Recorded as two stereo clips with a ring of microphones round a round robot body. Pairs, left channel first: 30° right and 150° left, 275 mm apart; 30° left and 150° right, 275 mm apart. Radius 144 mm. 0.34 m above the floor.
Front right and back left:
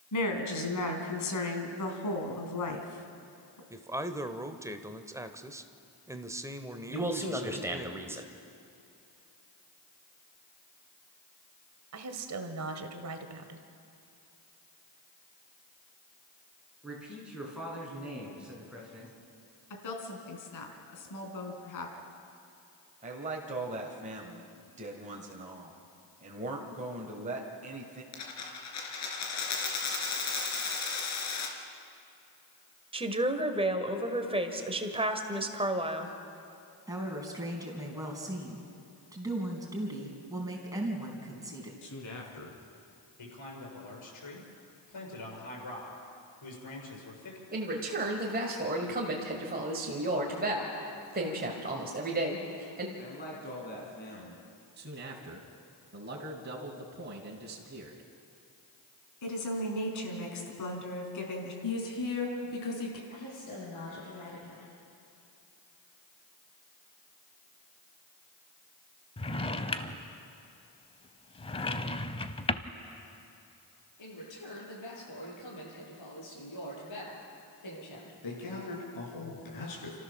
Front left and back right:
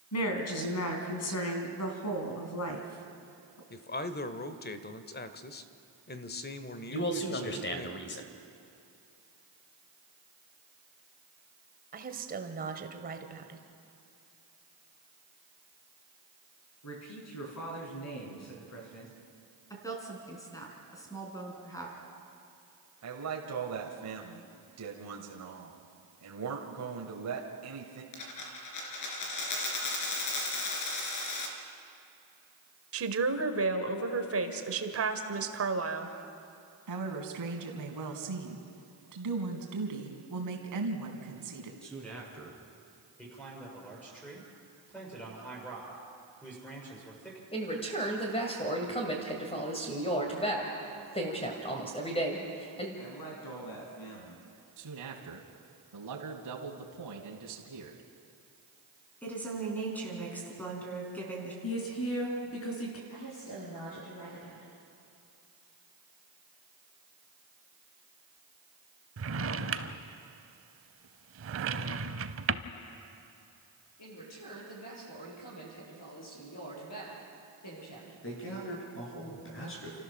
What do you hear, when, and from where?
0.1 s a woman speaking: 5° right, 3 m
3.7 s a man speaking: 75° left, 1.1 m
6.9 s a man speaking: 70° left, 2 m
11.9 s a woman speaking: 155° left, 1.9 m
16.8 s a man speaking: 65° left, 5.5 m
19.7 s a woman speaking: 50° right, 3.5 m
23.0 s a man speaking: 150° right, 2.5 m
28.1 s a dropped coin: 5° left, 3 m
32.9 s a woman speaking: 145° right, 1.6 m
36.9 s a woman speaking: 130° right, 3.5 m
41.8 s a man speaking: 55° right, 4.5 m
43.2 s a man speaking: 55° right, 7 m
47.5 s a man speaking: 95° left, 2.0 m
53.0 s a man speaking: 30° left, 3.5 m
54.8 s a man speaking: 155° right, 2.5 m
59.2 s a woman speaking: 55° right, 4.5 m
61.6 s a woman speaking: 15° right, 4.5 m
63.1 s a woman speaking: 5° right, 7.5 m
69.2 s a drawer: 105° right, 0.7 m
74.0 s a man speaking: 5° right, 9 m
78.2 s a man speaking: 15° right, 7 m